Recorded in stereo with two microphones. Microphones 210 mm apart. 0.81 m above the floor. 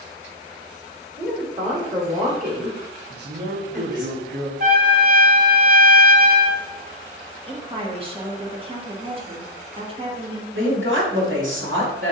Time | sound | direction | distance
1.2 | a woman speaking | 40° right (ahead or behind) | 2 m
3.1 | a man speaking | 55° right (ahead or behind) | 1.2 m
4.6 | a trumpet | 45° right (ahead or behind) | 0.7 m
7.5 | a woman speaking | 25° right (ahead or behind) | 1.0 m
10.5 | a woman speaking | 70° right (ahead or behind) | 1.8 m